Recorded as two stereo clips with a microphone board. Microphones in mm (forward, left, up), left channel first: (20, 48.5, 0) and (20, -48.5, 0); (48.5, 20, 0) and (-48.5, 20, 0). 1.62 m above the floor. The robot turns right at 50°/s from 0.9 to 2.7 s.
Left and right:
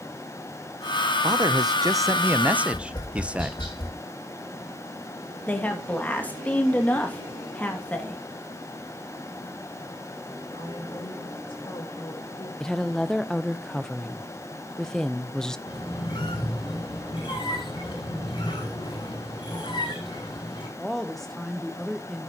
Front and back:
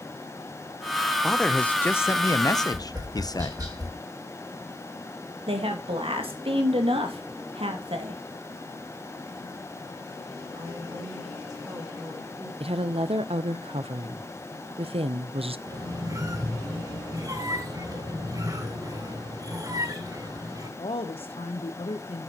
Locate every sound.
1.2 s a man speaking: 90° right, 0.7 m; by 3.6 s 15° right, 0.7 m
2.7 s tapping: 130° left, 6.5 m
5.5 s a woman speaking: 165° left, 2.5 m
10.5 s a woman speaking: 125° left, 6.5 m
12.6 s a woman speaking: 175° left, 0.7 m
15.7 s a squeak: 125° left, 7.5 m
20.8 s a woman speaking: 5° left, 0.9 m